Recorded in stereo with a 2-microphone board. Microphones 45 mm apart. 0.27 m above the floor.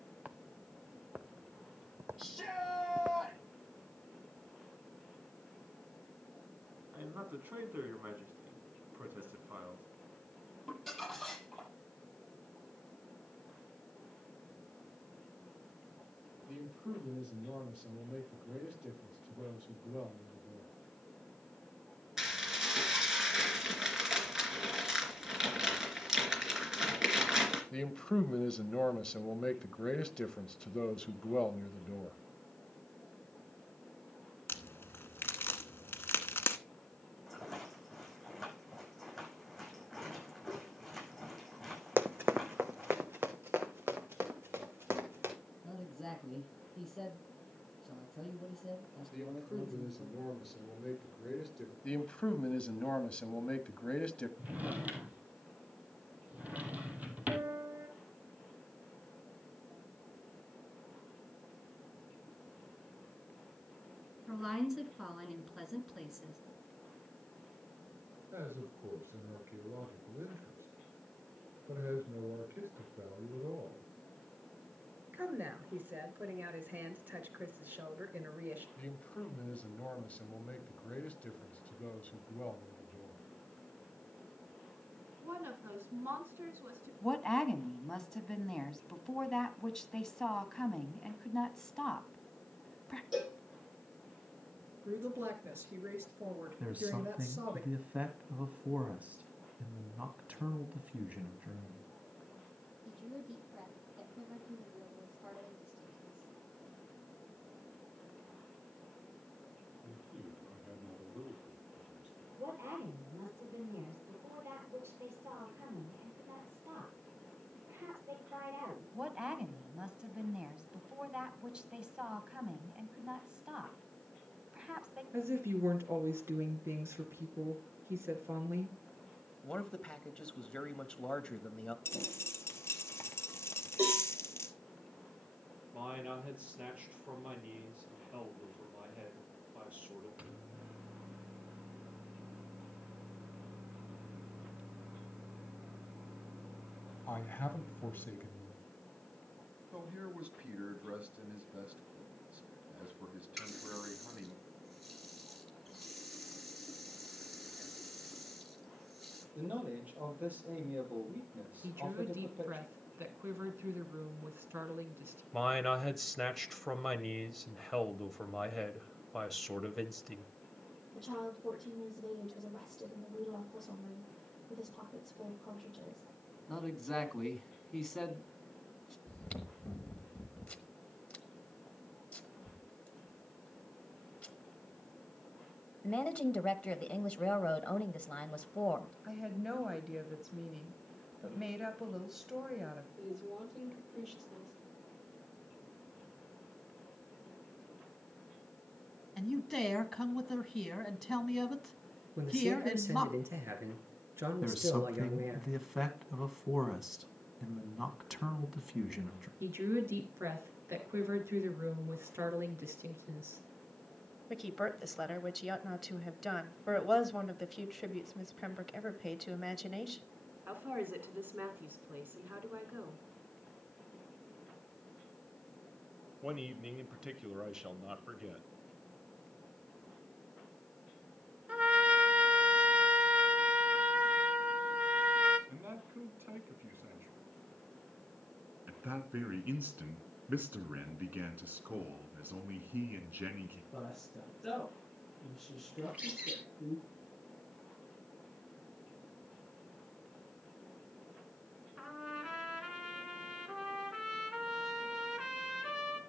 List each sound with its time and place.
0.2 s footsteps: 35° right (ahead or behind), 1.3 m; by 3.2 s 30° right (ahead or behind), 0.7 m
2.2 s a shout: 10° right (ahead or behind), 9 m
6.9 s a man speaking: 50° right (ahead or behind), 3 m
10.7 s crumpling: centre (ahead or behind), 9 m
16.5 s a man speaking: 20° right (ahead or behind), 8.5 m
22.2 s dishes clattering: 15° right (ahead or behind), 3 m
27.7 s a man speaking: 15° left (ahead or behind), 1.0 m
34.5 s a crack: 55° left (ahead or behind), 0.9 m
37.3 s a rattle: 5° right (ahead or behind), 8.5 m
42.0 s running footsteps: 50° right (ahead or behind), 0.7 m; by 45.3 s 65° right (ahead or behind), 4 m
45.6 s a man speaking: centre (ahead or behind), 9 m
49.1 s a man speaking: centre (ahead or behind), 4.5 m
51.8 s a man speaking: 20° left (ahead or behind), 1.4 m
54.4 s a drawer: 40° right (ahead or behind), 2 m
57.3 s a piano: 70° right (ahead or behind), 2.5 m
64.3 s a woman speaking: 5° right (ahead or behind), 3 m
68.3 s a man speaking: 65° right (ahead or behind), 5 m
75.1 s a woman speaking: 45° right (ahead or behind), 3 m
78.8 s a man speaking: 30° left (ahead or behind), 1.7 m
85.2 s a woman speaking: 65° right (ahead or behind), 3.5 m
87.0 s a woman speaking: 10° left (ahead or behind), 1.7 m
93.1 s a cowbell: 15° right (ahead or behind), 9 m
94.8 s a woman speaking: 65° right (ahead or behind), 4 m
96.6 s a man speaking: 35° right (ahead or behind), 1.6 m
102.8 s a woman speaking: 20° right (ahead or behind), 9 m
109.8 s a man speaking: 20° right (ahead or behind), 7.5 m
112.4 s a woman speaking: 70° right (ahead or behind), 5.5 m
118.9 s a woman speaking: 20° right (ahead or behind), 2.0 m
125.1 s a woman speaking: 70° right (ahead or behind), 3.5 m
129.4 s a man speaking: 20° left (ahead or behind), 1.3 m
131.8 s a dropped coin: 85° left, 0.9 m
133.8 s a cowbell: 55° right (ahead or behind), 6 m
135.7 s a man speaking: 30° right (ahead or behind), 6.5 m
140.2 s a microwave: 35° right (ahead or behind), 2.5 m
147.1 s a man speaking: 45° left (ahead or behind), 1.7 m
149.7 s a man speaking: 35° right (ahead or behind), 2 m
153.4 s a running tap: centre (ahead or behind), 3.5 m
159.3 s a man speaking: 40° right (ahead or behind), 6 m
161.6 s a woman speaking: 65° right (ahead or behind), 3 m
165.3 s a man speaking: centre (ahead or behind), 0.9 m
170.9 s a woman speaking: 5° left (ahead or behind), 8 m
176.5 s a man speaking: 5° left (ahead or behind), 2.5 m
179.1 s chewing: 25° left (ahead or behind), 1.2 m
185.8 s a woman speaking: 25° left (ahead or behind), 1.0 m
189.0 s a woman speaking: 10° right (ahead or behind), 1.4 m
193.0 s a woman speaking: 10° right (ahead or behind), 7.5 m
199.2 s a man speaking: 5° left (ahead or behind), 1.6 m
202.2 s a man speaking: 75° right (ahead or behind), 4 m
204.4 s a man speaking: 10° right (ahead or behind), 1.7 m
209.4 s a woman speaking: 70° right (ahead or behind), 4 m
214.3 s a woman speaking: centre (ahead or behind), 1.1 m
220.5 s a woman speaking: 50° right (ahead or behind), 3 m
226.2 s a man speaking: 20° right (ahead or behind), 0.9 m
231.5 s a trumpet: 30° right (ahead or behind), 1.0 m
235.5 s a man speaking: 60° right (ahead or behind), 2.5 m
238.7 s a man speaking: 50° right (ahead or behind), 2.5 m
243.7 s a man speaking: 5° left (ahead or behind), 6.5 m
245.8 s a bird: 30° right (ahead or behind), 4.5 m
251.8 s a trumpet: 15° right (ahead or behind), 2.5 m